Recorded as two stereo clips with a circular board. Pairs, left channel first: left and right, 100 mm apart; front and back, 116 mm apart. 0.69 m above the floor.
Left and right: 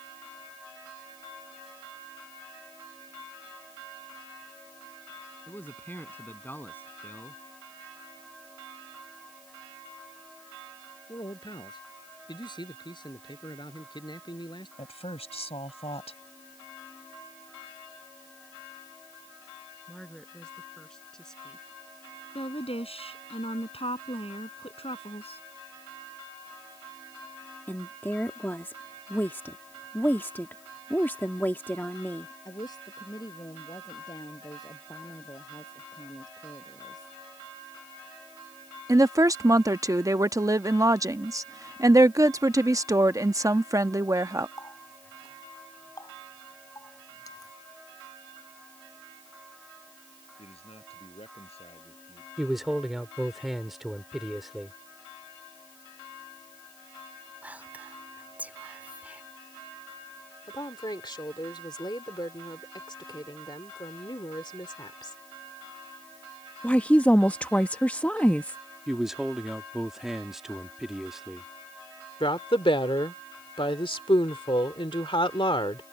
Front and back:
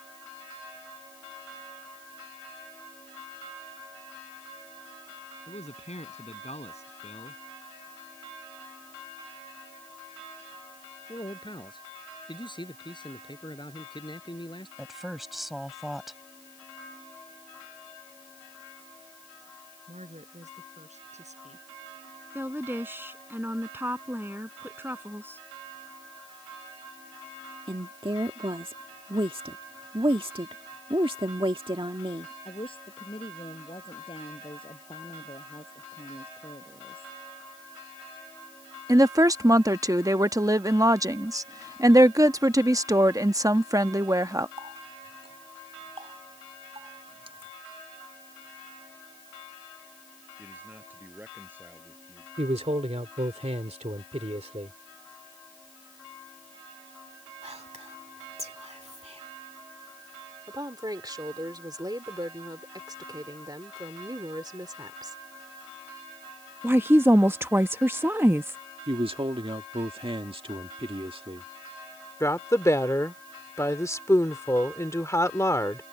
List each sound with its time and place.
5.5 s a man speaking: 20° left
11.1 s a man speaking: 50° left
14.8 s a woman speaking: 90° left
19.9 s a woman speaking: 175° left
22.4 s a woman speaking: 110° left
27.7 s a woman speaking: 155° left
32.5 s a woman speaking: 40° left
38.9 s a woman speaking: 130° right
44.6 s a running tap: 140° left
50.4 s a man speaking: 105° left
52.4 s a man speaking: straight behind
57.4 s whispering: 165° right
60.5 s a woman speaking: 130° left
66.6 s a woman speaking: 145° left
68.9 s a man speaking: 175° right
72.2 s a woman speaking: 60° left